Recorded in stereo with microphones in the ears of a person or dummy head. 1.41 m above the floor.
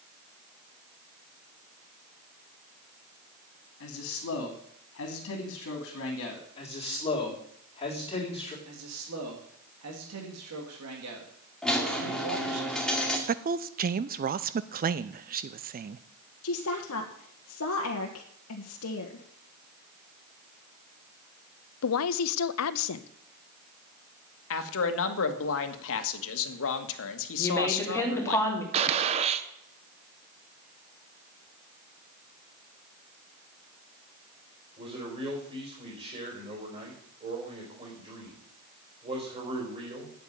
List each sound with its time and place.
3.8 s a man speaking: 65° left (ahead or behind), 2.5 m
6.6 s a man speaking: 25° left (ahead or behind), 4 m
8.7 s a man speaking: 85° right, 2.5 m
11.6 s a squeak: centre (ahead or behind), 2 m
13.3 s a woman speaking: 40° right (ahead or behind), 0.6 m
16.4 s a woman speaking: 80° left, 1.2 m
21.8 s a woman speaking: 75° left (ahead or behind), 0.8 m
24.5 s a man speaking: 70° left (ahead or behind), 1.5 m
27.4 s a woman speaking: 10° left (ahead or behind), 3 m
28.7 s a gunshot: 30° right (ahead or behind), 1.0 m
34.8 s a man speaking: 35° right (ahead or behind), 5 m